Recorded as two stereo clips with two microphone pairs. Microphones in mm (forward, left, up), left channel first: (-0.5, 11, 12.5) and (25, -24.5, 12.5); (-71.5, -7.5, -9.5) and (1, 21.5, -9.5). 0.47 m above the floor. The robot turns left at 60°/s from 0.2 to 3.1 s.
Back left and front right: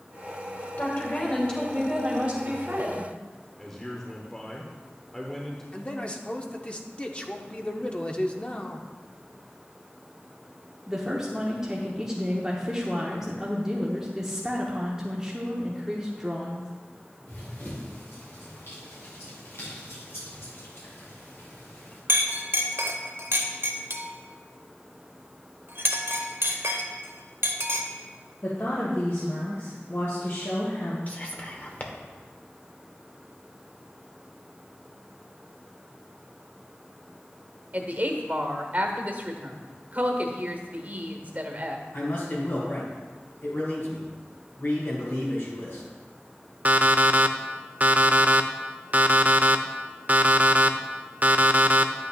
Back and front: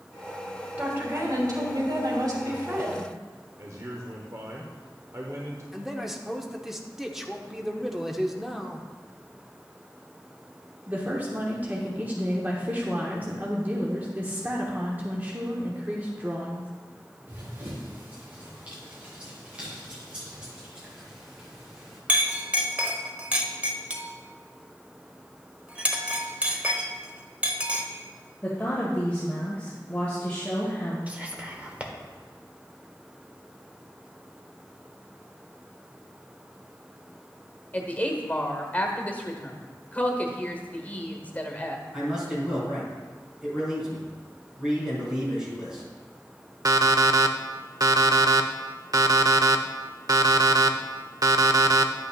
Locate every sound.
0.8 s a woman speaking: 95° left, 2.5 m; by 3.1 s 40° right, 2.5 m
3.6 s a man speaking: 50° left, 1.0 m
5.7 s a man speaking: 110° left, 0.9 m
10.9 s a woman speaking: 5° right, 1.2 m
17.3 s running footsteps: 85° left, 3.5 m; by 22.0 s 105° left, 7.5 m
22.1 s a clink: 55° right, 1.1 m
28.4 s a woman speaking: 135° left, 1.9 m
31.1 s whispering: 90° left, 1.5 m
37.7 s a woman speaking: 95° right, 1.2 m
41.9 s a man speaking: 105° left, 4.5 m
46.6 s an alarm clock: 10° right, 0.5 m